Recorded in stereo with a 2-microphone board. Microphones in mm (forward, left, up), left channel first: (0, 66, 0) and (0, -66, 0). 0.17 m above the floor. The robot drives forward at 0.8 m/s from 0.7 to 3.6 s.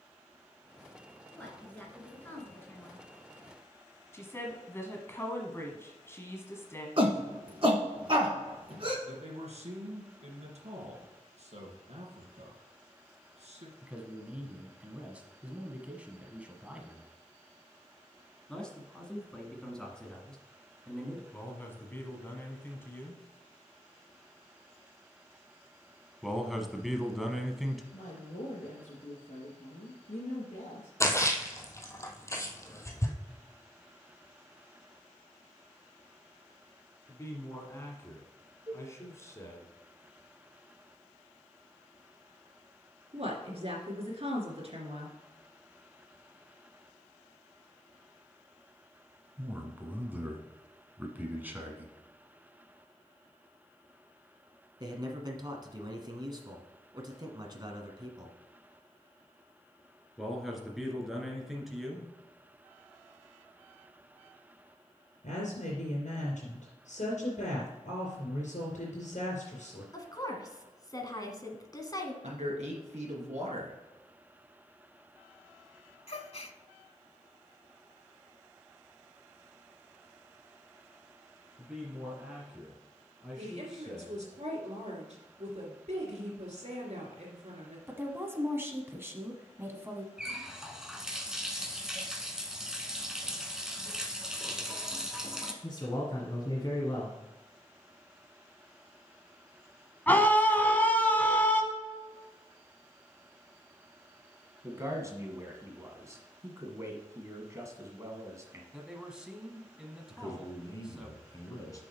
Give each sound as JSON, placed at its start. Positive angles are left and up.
{"t": 1.3, "sound": "a woman speaking", "side_deg": 10, "distance_m": 3.0}
{"t": 4.1, "sound": "a woman speaking", "side_deg": 20, "distance_m": 1.1}
{"t": 7.0, "sound": "a shout", "side_deg": -45, "distance_m": 1.4}
{"t": 9.1, "sound": "a man speaking", "side_deg": -60, "distance_m": 2.5}
{"t": 13.8, "sound": "a man speaking", "side_deg": -10, "distance_m": 1.1}
{"t": 18.5, "sound": "a man speaking", "side_deg": 5, "distance_m": 1.4}
{"t": 21.3, "sound": "a man speaking", "side_deg": 15, "distance_m": 1.4}
{"t": 26.2, "sound": "a man speaking", "side_deg": 0, "distance_m": 1.1}
{"t": 27.9, "sound": "a woman speaking", "side_deg": 60, "distance_m": 2.5}
{"t": 31.0, "sound": "a splash", "side_deg": 25, "distance_m": 1.1}
{"t": 37.1, "sound": "a man speaking", "side_deg": 20, "distance_m": 1.7}
{"t": 38.7, "sound": "a cowbell", "side_deg": -30, "distance_m": 1.6}
{"t": 43.1, "sound": "a woman speaking", "side_deg": -50, "distance_m": 2.5}
{"t": 49.4, "sound": "a man speaking", "side_deg": -15, "distance_m": 1.3}
{"t": 54.8, "sound": "a man speaking", "side_deg": -35, "distance_m": 1.6}
{"t": 60.2, "sound": "a man speaking", "side_deg": 0, "distance_m": 2.0}
{"t": 65.2, "sound": "a woman speaking", "side_deg": 65, "distance_m": 4.0}
{"t": 69.9, "sound": "a woman speaking", "side_deg": 30, "distance_m": 1.3}
{"t": 72.2, "sound": "a man speaking", "side_deg": -60, "distance_m": 2.5}
{"t": 76.1, "sound": "a gasp", "side_deg": 50, "distance_m": 0.6}
{"t": 81.6, "sound": "a man speaking", "side_deg": -5, "distance_m": 1.6}
{"t": 83.4, "sound": "a woman speaking", "side_deg": -55, "distance_m": 3.0}
{"t": 87.9, "sound": "a woman speaking", "side_deg": -15, "distance_m": 1.1}
{"t": 90.2, "sound": "a running tap", "side_deg": -5, "distance_m": 1.1}
{"t": 95.6, "sound": "a man speaking", "side_deg": 35, "distance_m": 1.4}
{"t": 100.1, "sound": "a scream", "side_deg": 15, "distance_m": 1.2}
{"t": 104.6, "sound": "a man speaking", "side_deg": -25, "distance_m": 1.5}
{"t": 108.7, "sound": "a man speaking", "side_deg": -5, "distance_m": 1.1}
{"t": 110.1, "sound": "a man speaking", "side_deg": 25, "distance_m": 2.0}